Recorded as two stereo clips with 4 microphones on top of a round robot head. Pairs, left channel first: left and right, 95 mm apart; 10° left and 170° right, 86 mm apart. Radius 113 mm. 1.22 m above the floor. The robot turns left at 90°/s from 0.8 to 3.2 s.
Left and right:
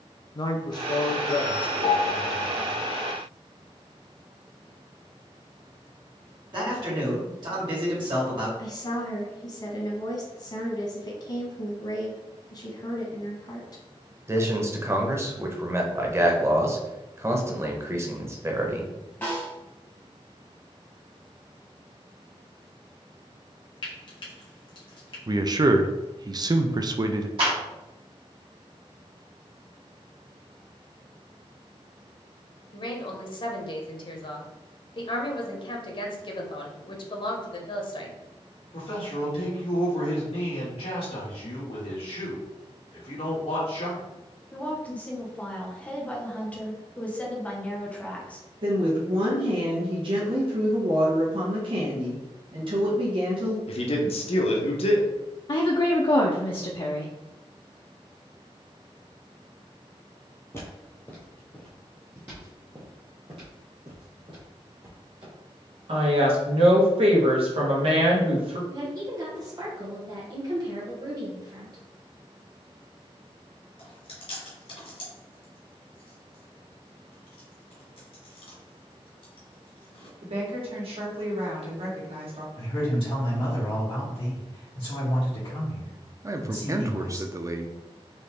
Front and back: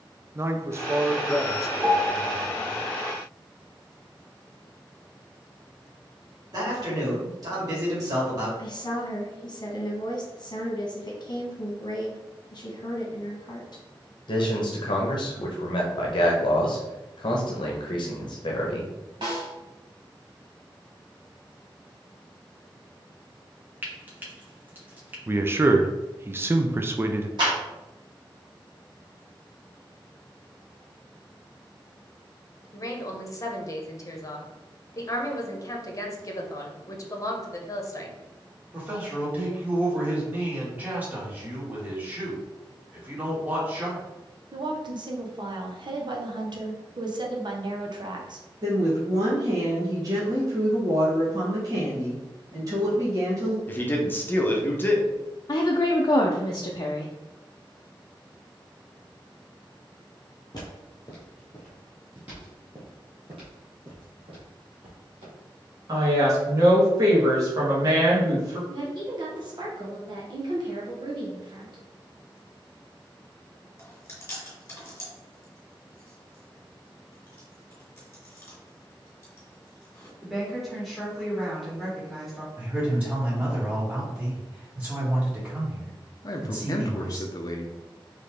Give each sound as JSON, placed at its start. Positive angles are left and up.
{"t": 0.3, "sound": "a man speaking", "azimuth_deg": 130, "distance_m": 0.7}
{"t": 1.8, "sound": "a piano", "azimuth_deg": 110, "distance_m": 1.0}
{"t": 6.5, "sound": "a man speaking", "azimuth_deg": -125, "distance_m": 2.0}
{"t": 8.6, "sound": "a woman speaking", "azimuth_deg": 50, "distance_m": 1.2}
{"t": 14.3, "sound": "a man speaking", "azimuth_deg": -30, "distance_m": 0.9}
{"t": 19.2, "sound": "a snare drum", "azimuth_deg": 160, "distance_m": 2.0}
{"t": 23.8, "sound": "frying", "azimuth_deg": 120, "distance_m": 1.5}
{"t": 25.3, "sound": "a man speaking", "azimuth_deg": -120, "distance_m": 0.5}
{"t": 27.4, "sound": "a clap", "azimuth_deg": -130, "distance_m": 1.8}
{"t": 32.7, "sound": "a woman speaking", "azimuth_deg": 60, "distance_m": 1.1}
{"t": 38.7, "sound": "a man speaking", "azimuth_deg": 120, "distance_m": 1.9}
{"t": 44.5, "sound": "a woman speaking", "azimuth_deg": 165, "distance_m": 1.1}
{"t": 48.6, "sound": "a woman speaking", "azimuth_deg": -120, "distance_m": 1.2}
{"t": 53.7, "sound": "a man speaking", "azimuth_deg": 75, "distance_m": 0.9}
{"t": 55.5, "sound": "a woman speaking", "azimuth_deg": 55, "distance_m": 0.6}
{"t": 60.5, "sound": "footsteps", "azimuth_deg": 40, "distance_m": 1.5}
{"t": 65.9, "sound": "a woman speaking", "azimuth_deg": -115, "distance_m": 1.3}
{"t": 68.7, "sound": "a woman speaking", "azimuth_deg": -140, "distance_m": 1.2}
{"t": 73.8, "sound": "chewing", "azimuth_deg": 70, "distance_m": 1.8}
{"t": 80.2, "sound": "a woman speaking", "azimuth_deg": -85, "distance_m": 1.5}
{"t": 82.6, "sound": "a man speaking", "azimuth_deg": 120, "distance_m": 2.0}
{"t": 86.2, "sound": "a man speaking", "azimuth_deg": -35, "distance_m": 0.6}